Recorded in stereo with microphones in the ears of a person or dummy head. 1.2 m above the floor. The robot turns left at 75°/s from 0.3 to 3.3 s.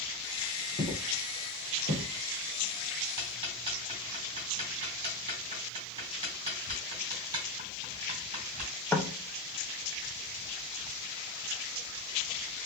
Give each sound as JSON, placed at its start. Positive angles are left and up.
{"t": 0.8, "sound": "footsteps", "side_deg": 20, "distance_m": 1.2}
{"t": 3.2, "sound": "ticking", "side_deg": -25, "distance_m": 2.0}
{"t": 8.9, "sound": "knocking", "side_deg": 10, "distance_m": 0.6}